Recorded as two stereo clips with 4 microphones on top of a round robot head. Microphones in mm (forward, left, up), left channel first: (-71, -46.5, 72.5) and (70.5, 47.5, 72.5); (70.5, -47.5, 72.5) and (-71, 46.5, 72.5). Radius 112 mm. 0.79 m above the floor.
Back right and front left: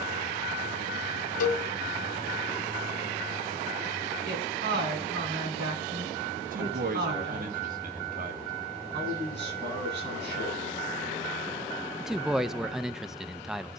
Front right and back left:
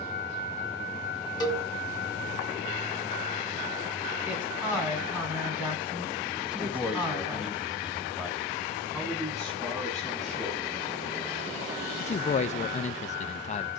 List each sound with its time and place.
1.4 s a cowbell: 100° right, 1.7 m
4.2 s a woman speaking: 65° left, 7 m
6.4 s a man speaking: 60° left, 2 m
8.9 s a man speaking: 55° left, 8 m
12.0 s a man speaking: 55° right, 0.6 m